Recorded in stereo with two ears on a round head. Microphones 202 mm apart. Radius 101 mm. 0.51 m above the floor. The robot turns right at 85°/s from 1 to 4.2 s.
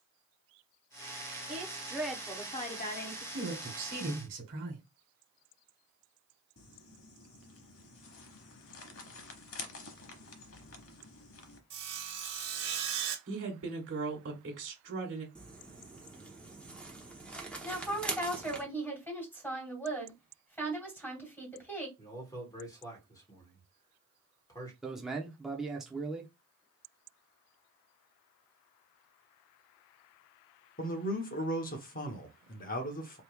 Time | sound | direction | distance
1.5 | a woman speaking | 50° right | 0.8 m
3.3 | a woman speaking | 175° right | 2 m
6.6 | crumpling | 65° left (ahead or behind) | 0.8 m
11.7 | sawing | 50° right (ahead or behind) | 1.4 m
13.3 | a woman speaking | 55° right (ahead or behind) | 2.0 m
15.3 | crumpling | 5° left (ahead or behind) | 0.8 m
17.6 | a woman speaking | 10° left (ahead or behind) | 2.5 m
22.0 | a man speaking | 15° left (ahead or behind) | 1.9 m
24.8 | a man speaking | centre (ahead or behind) | 0.8 m
30.8 | a man speaking | 40° left (ahead or behind) | 0.9 m